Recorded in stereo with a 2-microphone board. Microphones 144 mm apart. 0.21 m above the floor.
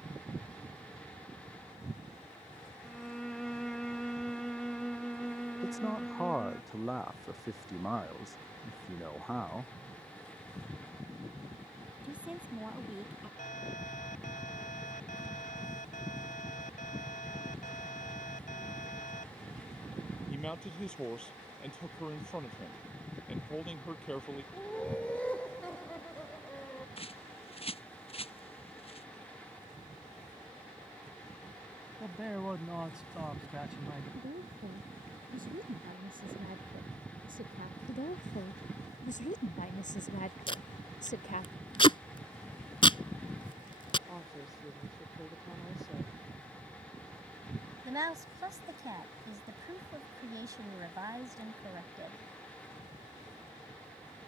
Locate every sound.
2.8 s a violin: 5° left (ahead or behind)
5.6 s a man speaking: centre (ahead or behind)
12.0 s a woman speaking: 10° right (ahead or behind)
13.4 s an alarm: 65° left (ahead or behind)
20.3 s a man speaking: 5° left (ahead or behind)
24.5 s laughter: 10° left (ahead or behind)
27.0 s a bird: 40° left (ahead or behind)
32.0 s a man speaking: 5° right (ahead or behind)
34.1 s a woman speaking: 70° right (ahead or behind)
37.9 s a woman speaking: 60° left (ahead or behind)
40.5 s tape being pulled: 35° left (ahead or behind)
44.1 s a woman speaking: centre (ahead or behind)
47.9 s a woman speaking: 25° right (ahead or behind)